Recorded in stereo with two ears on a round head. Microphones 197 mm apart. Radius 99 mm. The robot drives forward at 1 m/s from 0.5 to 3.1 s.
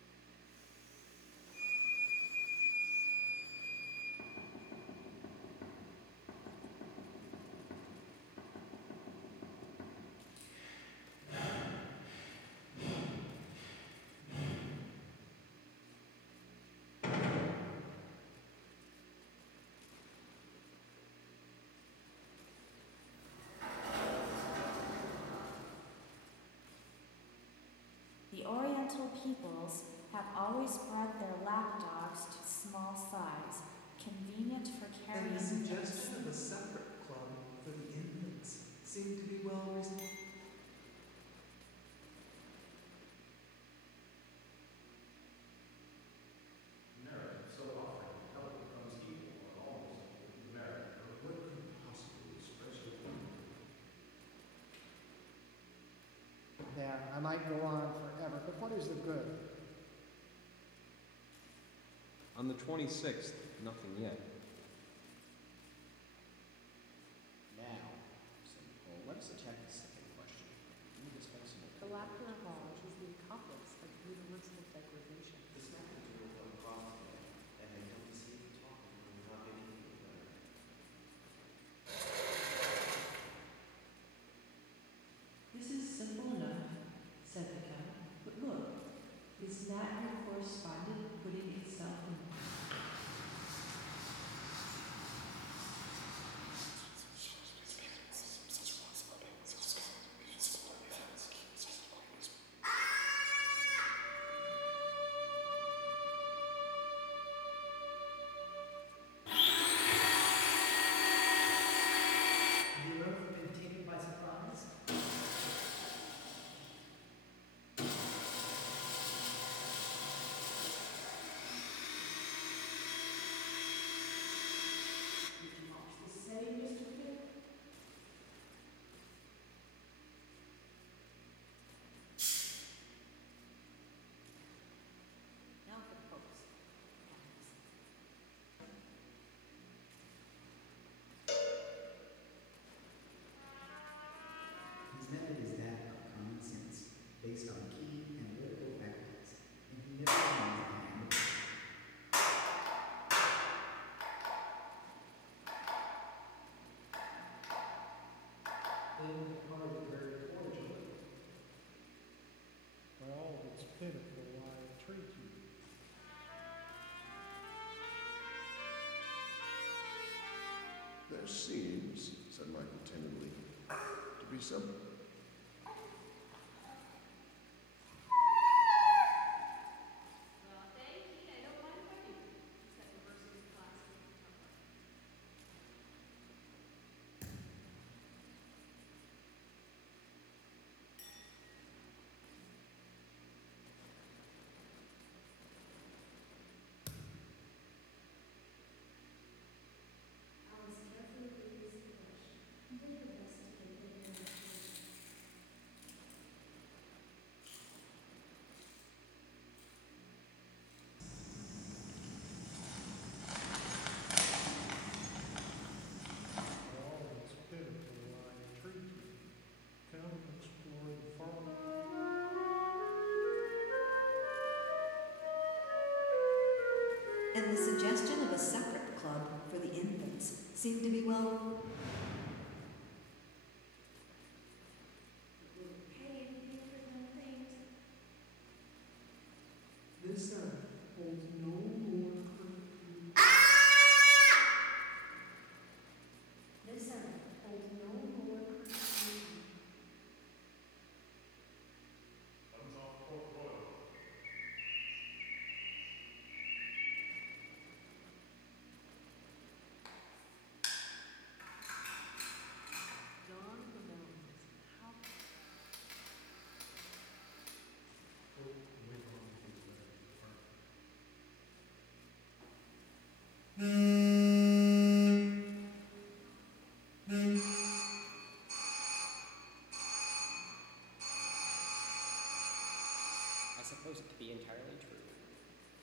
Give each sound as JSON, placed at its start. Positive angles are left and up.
{"t": 1.5, "sound": "a flute", "side_deg": 25, "distance_m": 1.7}
{"t": 4.2, "sound": "knocking", "side_deg": 45, "distance_m": 1.2}
{"t": 10.4, "sound": "breathing", "side_deg": 45, "distance_m": 2.5}
{"t": 17.0, "sound": "a gunshot", "side_deg": 40, "distance_m": 1.2}
{"t": 23.1, "sound": "a sliding door", "side_deg": -50, "distance_m": 1.1}
{"t": 28.3, "sound": "a woman speaking", "side_deg": 25, "distance_m": 0.8}
{"t": 35.1, "sound": "a woman speaking", "side_deg": 15, "distance_m": 1.9}
{"t": 40.0, "sound": "a clink", "side_deg": -5, "distance_m": 2.0}
{"t": 46.9, "sound": "a man speaking", "side_deg": 65, "distance_m": 3.0}
{"t": 51.2, "sound": "a man speaking", "side_deg": 70, "distance_m": 3.0}
{"t": 53.0, "sound": "a cupboard door", "side_deg": 35, "distance_m": 1.9}
{"t": 56.8, "sound": "a man speaking", "side_deg": -20, "distance_m": 0.7}
{"t": 62.4, "sound": "a man speaking", "side_deg": 20, "distance_m": 0.5}
{"t": 67.5, "sound": "a man speaking", "side_deg": -20, "distance_m": 0.8}
{"t": 71.8, "sound": "a woman speaking", "side_deg": -15, "distance_m": 0.7}
{"t": 75.5, "sound": "a man speaking", "side_deg": 25, "distance_m": 2.5}
{"t": 81.9, "sound": "a sliding door", "side_deg": -45, "distance_m": 0.5}
{"t": 85.5, "sound": "a woman speaking", "side_deg": -25, "distance_m": 0.9}
{"t": 92.3, "sound": "footsteps", "side_deg": 30, "distance_m": 3.5}
{"t": 96.8, "sound": "whispering", "side_deg": -30, "distance_m": 0.8}
{"t": 102.6, "sound": "a scream", "side_deg": 10, "distance_m": 2.5}
{"t": 104.0, "sound": "a violin", "side_deg": -25, "distance_m": 0.6}
{"t": 109.3, "sound": "a blender", "side_deg": 60, "distance_m": 0.7}
{"t": 112.7, "sound": "a man speaking", "side_deg": 65, "distance_m": 3.0}
{"t": 114.9, "sound": "sawing", "side_deg": 40, "distance_m": 0.9}
{"t": 121.3, "sound": "a blender", "side_deg": 75, "distance_m": 0.6}
{"t": 125.4, "sound": "a woman speaking", "side_deg": 55, "distance_m": 3.0}
{"t": 132.2, "sound": "a hiss", "side_deg": -20, "distance_m": 0.8}
{"t": 135.7, "sound": "a woman speaking", "side_deg": -30, "distance_m": 0.6}
{"t": 138.6, "sound": "a snare drum", "side_deg": 55, "distance_m": 1.0}
{"t": 141.3, "sound": "a cowbell", "side_deg": 45, "distance_m": 1.1}
{"t": 143.4, "sound": "a trumpet", "side_deg": 30, "distance_m": 1.9}
{"t": 144.9, "sound": "a man speaking", "side_deg": 65, "distance_m": 1.8}
{"t": 150.1, "sound": "a clap", "side_deg": 65, "distance_m": 3.5}
{"t": 152.4, "sound": "an alarm clock", "side_deg": 85, "distance_m": 3.0}
{"t": 159.0, "sound": "a man speaking", "side_deg": 70, "distance_m": 3.0}
{"t": 163.0, "sound": "a man speaking", "side_deg": -25, "distance_m": 0.7}
{"t": 166.0, "sound": "a trumpet", "side_deg": 25, "distance_m": 1.6}
{"t": 171.1, "sound": "a man speaking", "side_deg": 40, "distance_m": 0.7}
{"t": 173.7, "sound": "a baby crying", "side_deg": 5, "distance_m": 1.1}
{"t": 180.4, "sound": "a woman speaking", "side_deg": -5, "distance_m": 2.0}
{"t": 187.2, "sound": "a thud", "side_deg": -10, "distance_m": 2.0}
{"t": 191.0, "sound": "a clink", "side_deg": 35, "distance_m": 2.5}
{"t": 196.9, "sound": "a thud", "side_deg": 25, "distance_m": 0.6}
{"t": 200.4, "sound": "a woman speaking", "side_deg": 45, "distance_m": 3.0}
{"t": 204.0, "sound": "chewing", "side_deg": 30, "distance_m": 1.1}
{"t": 211.0, "sound": "crumpling", "side_deg": -5, "distance_m": 1.1}
{"t": 216.7, "sound": "a man speaking", "side_deg": 0, "distance_m": 1.3}
{"t": 221.4, "sound": "a flute", "side_deg": 45, "distance_m": 1.6}
{"t": 227.3, "sound": "a woman speaking", "side_deg": 30, "distance_m": 1.2}
{"t": 231.4, "sound": "a whoosh", "side_deg": 45, "distance_m": 3.5}
{"t": 235.4, "sound": "a woman speaking", "side_deg": -35, "distance_m": 1.4}
{"t": 240.0, "sound": "a woman speaking", "side_deg": -35, "distance_m": 1.7}
{"t": 243.2, "sound": "a scream", "side_deg": -40, "distance_m": 0.8}
{"t": 246.6, "sound": "a woman speaking", "side_deg": 5, "distance_m": 3.5}
{"t": 248.7, "sound": "tearing paper", "side_deg": -70, "distance_m": 1.3}
{"t": 252.5, "sound": "a man speaking", "side_deg": -20, "distance_m": 3.5}
{"t": 253.9, "sound": "a bird", "side_deg": 15, "distance_m": 0.9}
{"t": 259.9, "sound": "a crack", "side_deg": 70, "distance_m": 1.8}
{"t": 261.4, "sound": "a dropped coin", "side_deg": 5, "distance_m": 2.0}
{"t": 263.2, "sound": "a woman speaking", "side_deg": -5, "distance_m": 0.8}
{"t": 265.0, "sound": "a camera shutter", "side_deg": -5, "distance_m": 1.4}
{"t": 268.3, "sound": "a man speaking", "side_deg": 65, "distance_m": 2.0}
{"t": 272.4, "sound": "a phone buzzing", "side_deg": -10, "distance_m": 3.0}
{"t": 277.3, "sound": "a doorbell", "side_deg": -35, "distance_m": 1.2}
{"t": 283.6, "sound": "a man speaking", "side_deg": -25, "distance_m": 0.5}